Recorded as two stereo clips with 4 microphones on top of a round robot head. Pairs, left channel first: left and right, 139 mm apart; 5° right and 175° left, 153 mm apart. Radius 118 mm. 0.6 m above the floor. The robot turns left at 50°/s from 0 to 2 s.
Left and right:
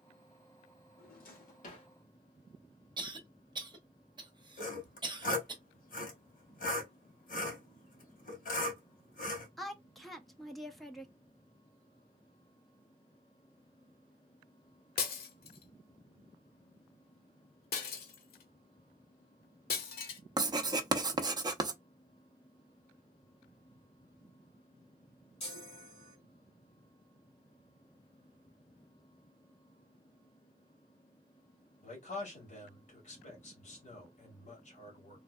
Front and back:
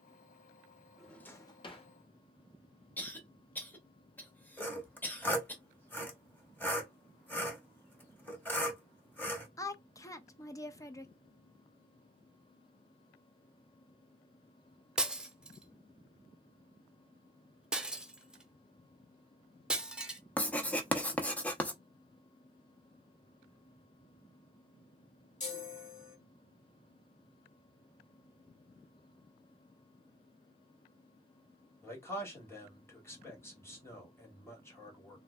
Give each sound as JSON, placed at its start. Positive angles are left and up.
{"t": 1.0, "sound": "a drawer", "azimuth_deg": 85, "distance_m": 1.2}
{"t": 3.0, "sound": "a cough", "azimuth_deg": -75, "distance_m": 1.2}
{"t": 4.6, "sound": "sawing", "azimuth_deg": 75, "distance_m": 1.8}
{"t": 9.6, "sound": "a woman speaking", "azimuth_deg": 0, "distance_m": 0.6}
{"t": 15.0, "sound": "breaking glass", "azimuth_deg": 90, "distance_m": 0.7}
{"t": 20.4, "sound": "writing", "azimuth_deg": -75, "distance_m": 0.7}
{"t": 25.4, "sound": "a chime", "azimuth_deg": 35, "distance_m": 2.0}
{"t": 31.8, "sound": "a man speaking", "azimuth_deg": 65, "distance_m": 2.0}